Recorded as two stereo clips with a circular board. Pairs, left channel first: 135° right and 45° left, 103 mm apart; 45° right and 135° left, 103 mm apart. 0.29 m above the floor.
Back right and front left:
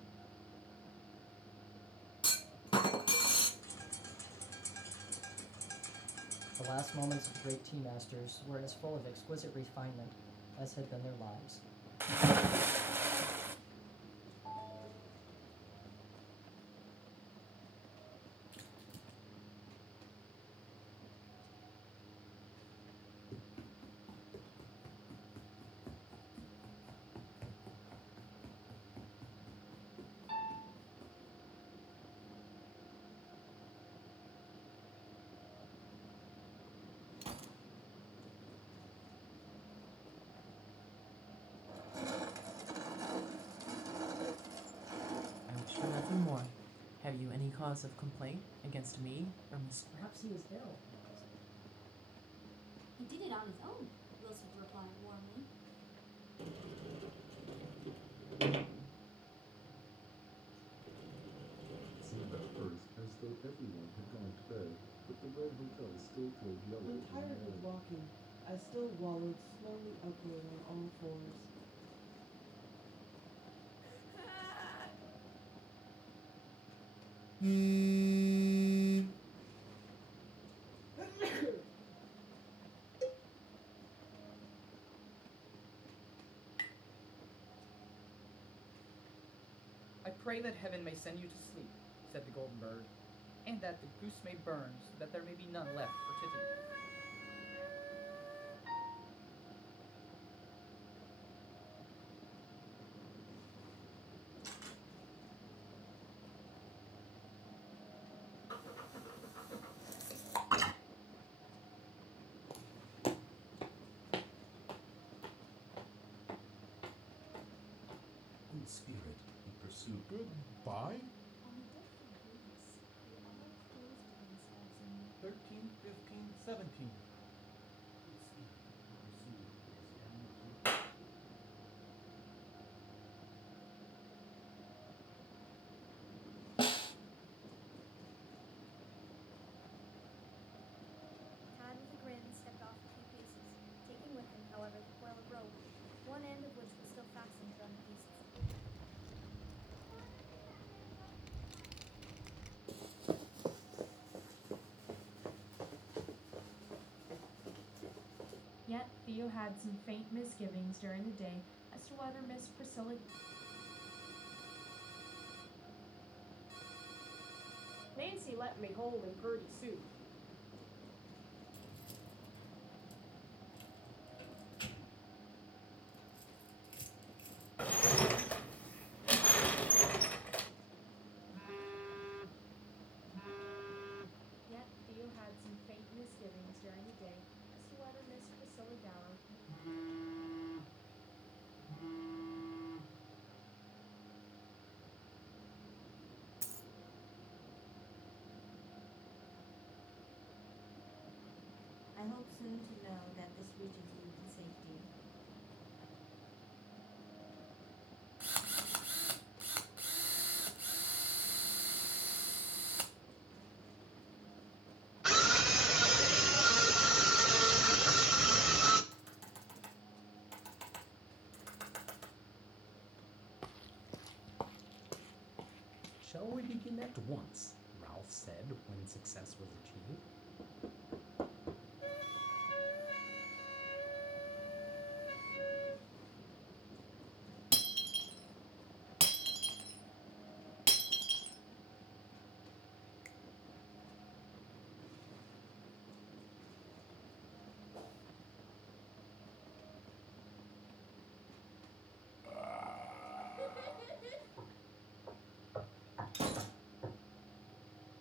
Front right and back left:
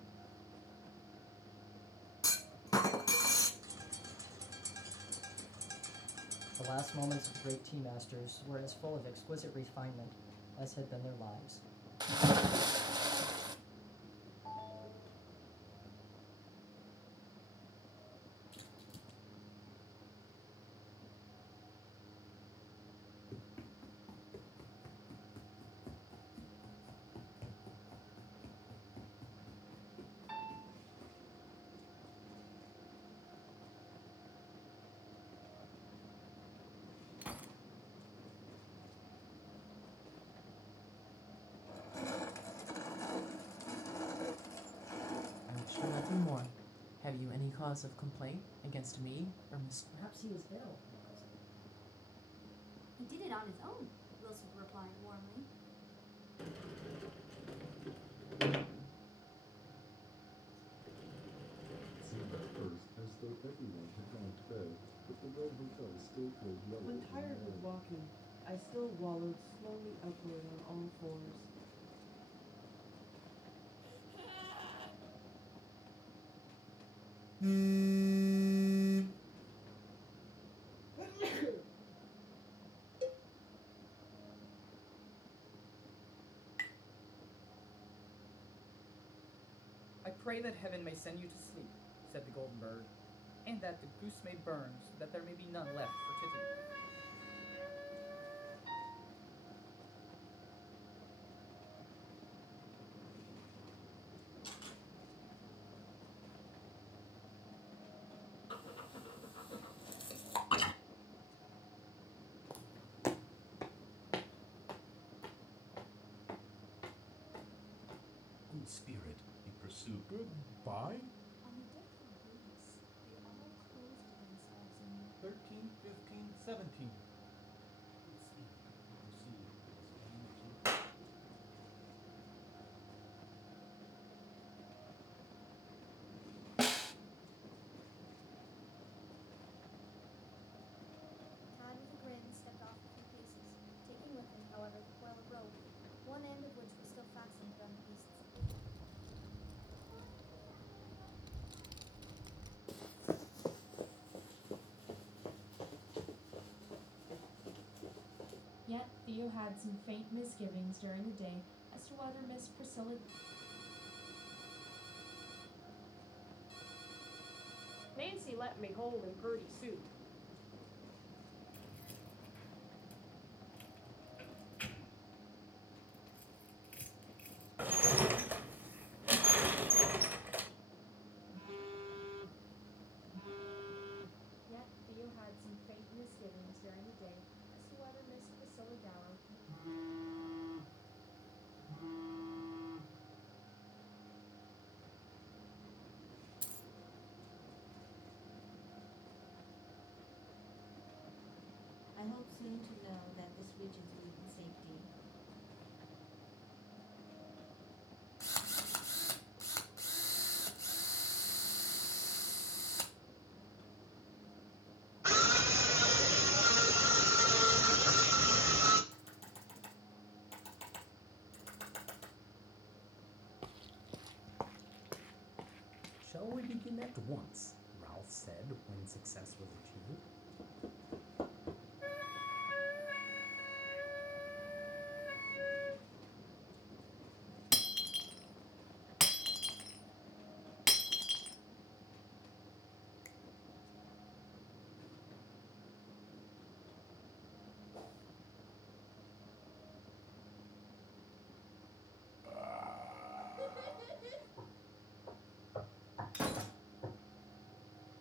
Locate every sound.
2.2 s a clunk: 100° right, 0.9 m
3.6 s a bird: 175° left, 0.6 m
6.6 s a man speaking: 90° right, 1.5 m
12.0 s a splash: 105° left, 0.8 m
14.4 s a ringtone: 90° right, 1.3 m
18.5 s a crack: 30° right, 4 m
23.3 s running footsteps: 110° right, 2.5 m; by 31.3 s 5° right, 3 m
30.3 s a piano: 50° left, 3 m
37.2 s a gunshot: 60° left, 0.6 m
41.7 s crushing: 5° left, 1.0 m
45.5 s a woman speaking: 10° right, 1.1 m
49.9 s a man speaking: 75° right, 3.5 m
53.0 s a woman speaking: 65° left, 2 m
56.4 s a sliding door: 40° left, 1.7 m
61.9 s a man speaking: 15° right, 3 m
66.8 s a woman speaking: 40° left, 1.6 m
73.8 s a gasp: 160° left, 0.9 m
77.4 s a phone buzzing: 170° right, 2.0 m
81.0 s a sneeze: 65° right, 3 m
83.0 s a cowbell: 170° left, 1.2 m
86.6 s tapping: 100° right, 1.2 m
90.0 s a man speaking: 75° right, 1.1 m
95.6 s a flute: 75° left, 1.6 m
98.7 s a piano: 25° right, 4 m
104.4 s a camera shutter: 15° right, 3.5 m
108.5 s breathing: 80° right, 1.0 m
110.5 s chewing: 15° right, 0.8 m
112.5 s footsteps: 120° right, 0.8 m; by 118.0 s 95° right, 3.5 m
118.5 s a man speaking: 55° left, 1.6 m
120.1 s a man speaking: 125° left, 1.0 m
121.4 s a woman speaking: 130° right, 2.0 m
125.2 s a man speaking: straight behind, 1.0 m
128.0 s a man speaking: 25° right, 4 m
130.7 s a clap: 170° left, 0.8 m
136.6 s a snare drum: 135° right, 0.8 m
141.5 s a woman speaking: 20° right, 1.3 m
148.3 s a child speaking: 120° left, 0.6 m
152.7 s running footsteps: 50° left, 0.5 m; by 158.4 s 30° right, 4 m
158.7 s a woman speaking: 150° left, 2 m
163.1 s a ringtone: 15° right, 2.5 m
167.9 s a woman speaking: 20° left, 1.0 m
171.5 s keys jangling: 115° right, 1.0 m
177.6 s dishes clattering: 175° left, 0.6 m
181.3 s a phone buzzing: 120° left, 0.6 m
184.5 s a woman speaking: 40° right, 1.2 m
189.5 s a phone buzzing: 175° right, 1.8 m
196.4 s a dropped coin: 105° left, 0.7 m
201.9 s a woman speaking: 70° right, 2 m
208.2 s a drill: 15° right, 1.3 m
215.0 s a scream: 125° left, 1.0 m
218.9 s typing on a keyboard: 40° right, 3 m
223.4 s footsteps: 140° left, 0.5 m; by 226.9 s 130° right, 1.8 m
226.0 s a man speaking: 115° left, 0.9 m
230.4 s hammering: 85° right, 3 m
231.8 s a flute: 120° right, 0.7 m
237.5 s breaking glass: 45° left, 1.0 m
243.1 s a finger snap: 60° right, 0.9 m
247.7 s a whoosh: 5° right, 3 m
252.2 s laughter: 165° left, 1.8 m
254.4 s knocking: 30° right, 4 m
256.1 s a gunshot: 60° left, 1.9 m